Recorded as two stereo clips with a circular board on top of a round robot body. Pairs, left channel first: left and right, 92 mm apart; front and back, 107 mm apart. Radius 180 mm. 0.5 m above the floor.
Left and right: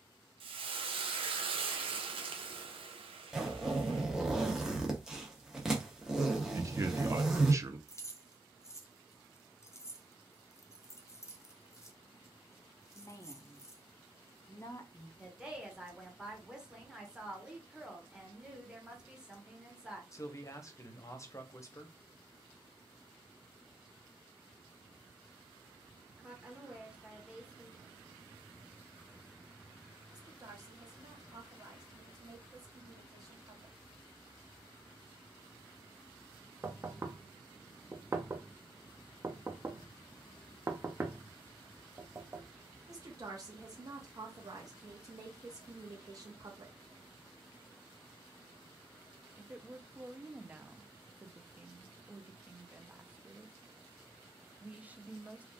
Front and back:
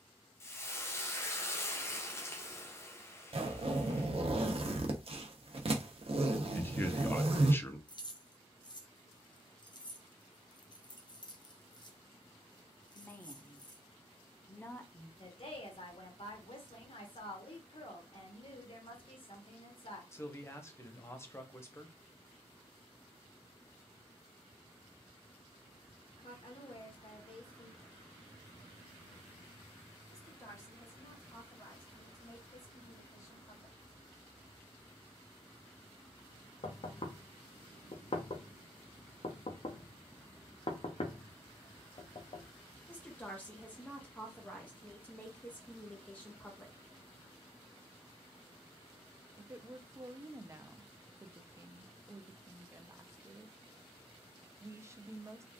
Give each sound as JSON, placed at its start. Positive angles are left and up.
{"t": 0.4, "sound": "frying", "azimuth_deg": -65, "distance_m": 0.6}
{"t": 3.3, "sound": "a zipper", "azimuth_deg": -170, "distance_m": 0.9}
{"t": 6.5, "sound": "a man speaking", "azimuth_deg": -60, "distance_m": 0.7}
{"t": 7.9, "sound": "keys jangling", "azimuth_deg": 35, "distance_m": 0.8}
{"t": 12.9, "sound": "a woman speaking", "azimuth_deg": 60, "distance_m": 0.8}
{"t": 15.2, "sound": "a woman speaking", "azimuth_deg": -10, "distance_m": 1.4}
{"t": 20.1, "sound": "a man speaking", "azimuth_deg": 50, "distance_m": 1.0}
{"t": 26.2, "sound": "a woman speaking", "azimuth_deg": -10, "distance_m": 1.5}
{"t": 30.1, "sound": "a woman speaking", "azimuth_deg": -55, "distance_m": 2.0}
{"t": 36.6, "sound": "knocking", "azimuth_deg": -25, "distance_m": 0.7}
{"t": 42.9, "sound": "a woman speaking", "azimuth_deg": -70, "distance_m": 1.1}
{"t": 49.4, "sound": "a woman speaking", "azimuth_deg": -145, "distance_m": 0.7}